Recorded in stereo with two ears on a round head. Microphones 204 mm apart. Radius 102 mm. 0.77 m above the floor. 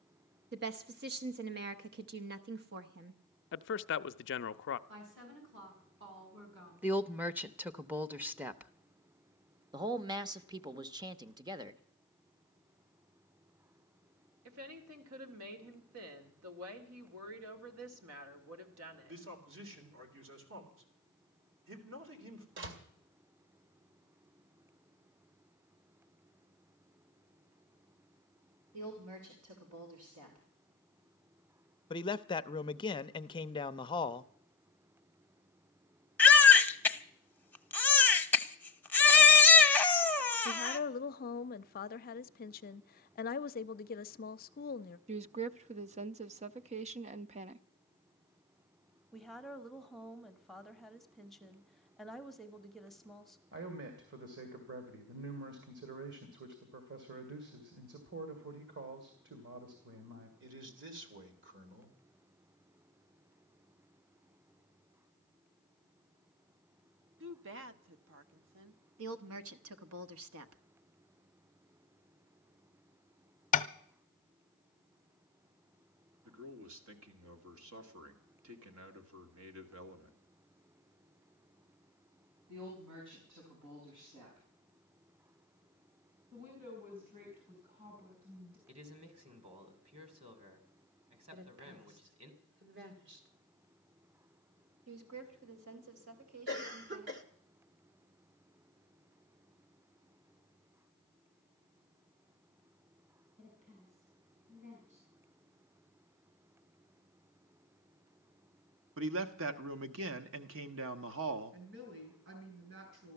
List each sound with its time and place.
0.5 s a woman speaking: 45° right (ahead or behind), 1.0 m
3.5 s a man speaking: 55° left (ahead or behind), 0.6 m
4.9 s a woman speaking: 50° right (ahead or behind), 7 m
6.8 s a woman speaking: 10° right (ahead or behind), 0.8 m
9.7 s a man speaking: 20° right (ahead or behind), 0.8 m
14.4 s a woman speaking: 70° right (ahead or behind), 2.5 m
19.1 s a man speaking: 60° right (ahead or behind), 3.5 m
22.6 s a door slam: 55° right (ahead or behind), 2.5 m
28.7 s a woman speaking: 70° right (ahead or behind), 3 m
31.9 s a man speaking: 20° left (ahead or behind), 0.6 m
36.2 s a baby crying: 10° left (ahead or behind), 0.8 m
40.5 s a woman speaking: 40° left (ahead or behind), 0.6 m
45.1 s a woman speaking: 30° right (ahead or behind), 0.6 m
49.1 s a woman speaking: centre (ahead or behind), 1.1 m
53.5 s a man speaking: 50° right (ahead or behind), 2 m
60.4 s a man speaking: 55° right (ahead or behind), 2.5 m
67.2 s a woman speaking: 55° right (ahead or behind), 1.0 m
69.0 s a woman speaking: 65° right (ahead or behind), 1.0 m
73.5 s tapping: 35° left (ahead or behind), 0.7 m
76.2 s a man speaking: 65° right (ahead or behind), 2 m
82.5 s a woman speaking: 80° right, 6.5 m
86.3 s a woman speaking: 40° right (ahead or behind), 5 m
88.7 s a man speaking: 30° right (ahead or behind), 2.5 m
91.3 s a woman speaking: 50° right (ahead or behind), 4 m
94.9 s a woman speaking: 75° right (ahead or behind), 3.5 m
96.5 s a cough: 50° right (ahead or behind), 2.5 m
103.4 s a woman speaking: 30° right (ahead or behind), 5 m
109.0 s a man speaking: 60° right (ahead or behind), 1.2 m
111.5 s a woman speaking: 55° right (ahead or behind), 8 m